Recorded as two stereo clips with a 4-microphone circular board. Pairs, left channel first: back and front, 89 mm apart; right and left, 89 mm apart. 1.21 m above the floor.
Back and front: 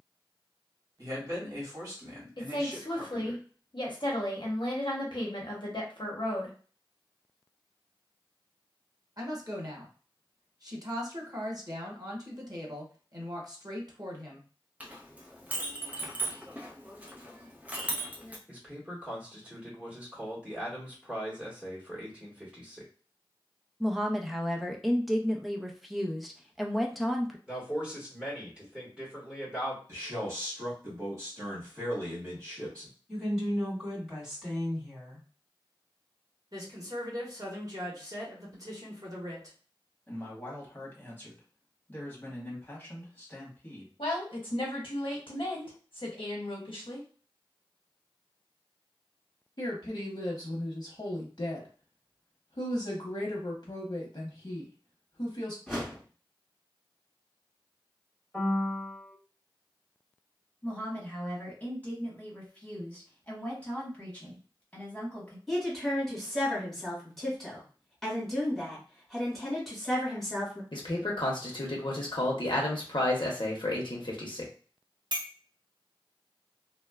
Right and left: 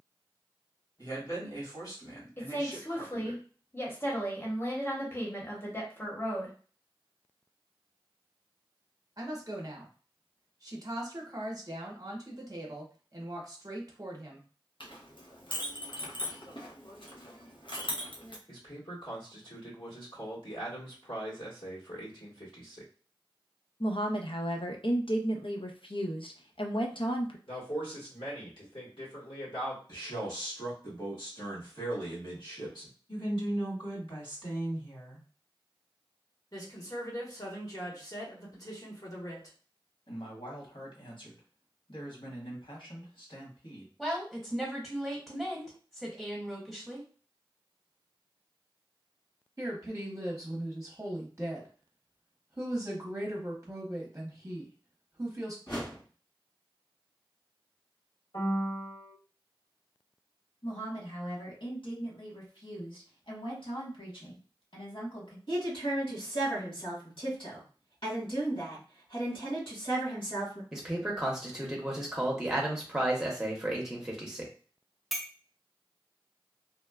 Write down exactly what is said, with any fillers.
He had been a forced man. It sank swiftly, carpenter. yet steadily, and landed on the pavement of the Deptford Road. I must go now. She tossed her cards down onto the table and walked straight toward him. His paper constituted what is called the Adams Prize Essay for eighteen fifty-six. Muhammad, however, indignantly refused and went on. Thou forcest many to think differently about... The shell struck the boat's stern fairly amidships. You can do no good by staying here. This conservative southern judge said of the petition for the writ. And my wild heart answered, there has been an impassioned stampede. Well, it's never too late to mend, said Anne roguishly. Here pity lives when it is wholly dead. Who is a greater reprobate than he, who feels... Muhammad, however, indignantly refused and went on preaching, and his uncle continued. He had determined to sever himself from Tifto, and in doing that, had intended to sever himself from... His paper constituted what is called the Adams Prize Essay for eighteen fifty-six.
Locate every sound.
1.0 s a man speaking: 50° right, 1.8 m
2.4 s a woman speaking: 155° right, 0.9 m
9.2 s a woman speaking: 45° left, 0.8 m
14.8 s a clink: 75° right, 0.6 m
18.5 s a man speaking: 80° right, 1.7 m
23.8 s a woman speaking: 90° right, 0.5 m
27.5 s a man speaking: 80° right, 1.7 m
29.9 s a man speaking: 55° right, 1.7 m
33.1 s a woman speaking: 85° right, 2.0 m
36.5 s a woman speaking: 45° right, 1.2 m
40.1 s a man speaking: 110° right, 1.2 m
44.0 s a woman speaking: 175° left, 1.0 m
49.6 s a woman speaking: 155° left, 0.7 m
55.7 s a whoosh: 95° right, 1.7 m
58.3 s a piano: 90° right, 1.6 m
60.6 s a woman speaking: 105° right, 1.4 m
65.5 s a woman speaking: 95° right, 1.7 m
70.7 s a man speaking: 170° left, 0.7 m
75.1 s a clink: straight ahead, 0.5 m